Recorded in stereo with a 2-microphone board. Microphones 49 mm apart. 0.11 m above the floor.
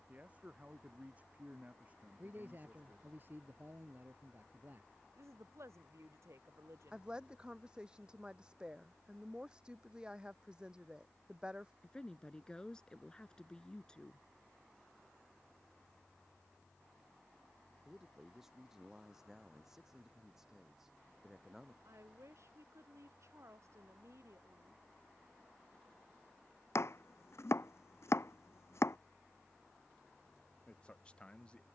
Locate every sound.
0.1 s a man speaking: 30° right (ahead or behind)
2.2 s a man speaking: 45° right (ahead or behind)
5.2 s a woman speaking: 75° right (ahead or behind)
6.9 s a woman speaking: 20° right (ahead or behind)
11.8 s a woman speaking: 20° left (ahead or behind)
17.9 s a man speaking: 5° right (ahead or behind)
21.9 s a woman speaking: 75° right (ahead or behind)
26.8 s chopping: 65° left (ahead or behind)
30.7 s a man speaking: 20° left (ahead or behind)